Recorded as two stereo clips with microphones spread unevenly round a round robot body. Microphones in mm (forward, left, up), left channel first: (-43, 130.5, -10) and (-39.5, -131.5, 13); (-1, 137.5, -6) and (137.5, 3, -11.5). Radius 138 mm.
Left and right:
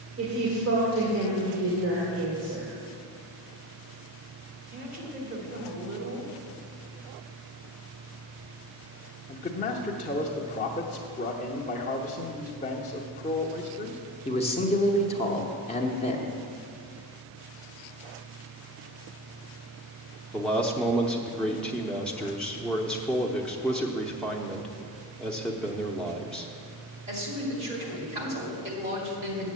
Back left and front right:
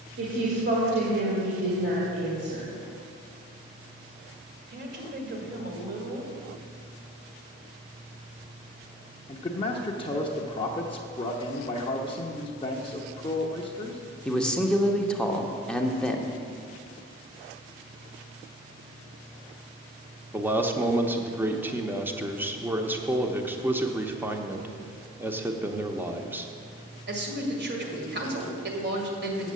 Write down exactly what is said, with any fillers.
If you spoke to him, he did not answer. Can't you think of him a little? And could Master tell us the profits brought in by harvesting these banks of pearl oysters? He was singularly tall and thin. The last moments of the great tea masters were as full of exquisite refinement as had been their lives. As soon as the church was council, it launched an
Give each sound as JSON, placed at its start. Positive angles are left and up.
{"t": 0.2, "sound": "a woman speaking", "azimuth_deg": -40, "distance_m": 1.9}
{"t": 4.7, "sound": "a woman speaking", "azimuth_deg": -25, "distance_m": 2.0}
{"t": 9.3, "sound": "a man speaking", "azimuth_deg": 95, "distance_m": 0.9}
{"t": 14.2, "sound": "a man speaking", "azimuth_deg": 50, "distance_m": 1.0}
{"t": 20.3, "sound": "a man speaking", "azimuth_deg": 20, "distance_m": 0.8}
{"t": 27.1, "sound": "a man speaking", "azimuth_deg": -20, "distance_m": 2.0}